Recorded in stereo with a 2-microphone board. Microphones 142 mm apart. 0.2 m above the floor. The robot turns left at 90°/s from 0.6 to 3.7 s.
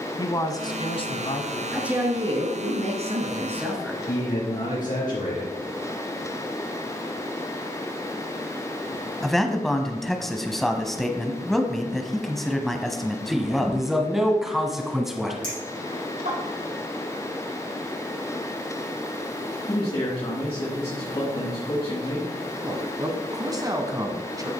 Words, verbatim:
He was scarcely likely. I tell you, he made some of them suffer. He did not exaggerate it. A vagabond in Texas who saw this statement wrote me that he considered my estimate too low. The end is of no consequence whatever. Who's there, Tommy? Said this is Buckland's coaching me. Well, of course they'll come.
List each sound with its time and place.
0.2 s a man speaking: 140° left, 1.2 m; by 1.6 s 45° left, 1.2 m
1.7 s a woman speaking: straight ahead, 2.5 m; by 4.0 s 175° right, 2.5 m
4.1 s a man speaking: 70° left (ahead or behind), 4 m
9.2 s a man speaking: centre (ahead or behind), 1.0 m
13.3 s a man speaking: centre (ahead or behind), 1.4 m
15.4 s a clink: 70° right (ahead or behind), 4.5 m
19.7 s a man speaking: 40° left (ahead or behind), 3 m
22.6 s a man speaking: 25° right (ahead or behind), 1.4 m